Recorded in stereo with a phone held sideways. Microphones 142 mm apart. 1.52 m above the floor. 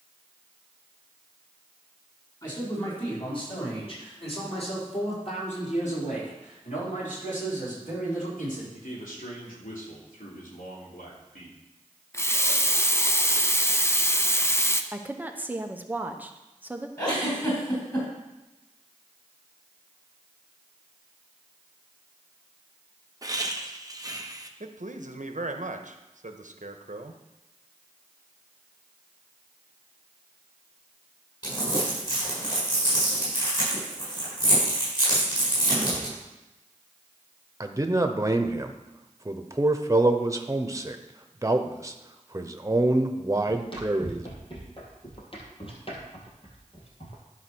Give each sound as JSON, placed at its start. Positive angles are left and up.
{"t": 2.4, "sound": "a man speaking", "side_deg": 30, "distance_m": 4.5}
{"t": 8.7, "sound": "a man speaking", "side_deg": 80, "distance_m": 3.0}
{"t": 12.1, "sound": "a running tap", "side_deg": 20, "distance_m": 0.6}
{"t": 14.9, "sound": "a woman speaking", "side_deg": -15, "distance_m": 0.9}
{"t": 17.0, "sound": "a giggle", "side_deg": 30, "distance_m": 3.5}
{"t": 23.2, "sound": "laughter", "side_deg": -25, "distance_m": 0.9}
{"t": 24.6, "sound": "a man speaking", "side_deg": -65, "distance_m": 0.9}
{"t": 31.4, "sound": "crumpling", "side_deg": 35, "distance_m": 6.5}
{"t": 37.6, "sound": "a man speaking", "side_deg": -25, "distance_m": 0.8}
{"t": 43.5, "sound": "running footsteps", "side_deg": 40, "distance_m": 3.5}